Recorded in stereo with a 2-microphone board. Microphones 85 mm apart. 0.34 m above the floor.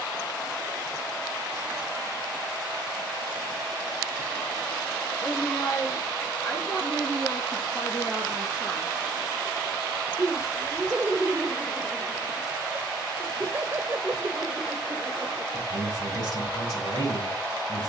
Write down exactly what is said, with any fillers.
I mean, I, I thought maybe I could find it out myself. And if the distant Pennsylvania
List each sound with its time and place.
5.2 s a woman speaking: 25° left (ahead or behind), 2.5 m; by 8.9 s 80° left, 6.5 m
10.2 s laughter: 25° right (ahead or behind), 1.2 m
15.5 s a man speaking: 65° left (ahead or behind), 7.5 m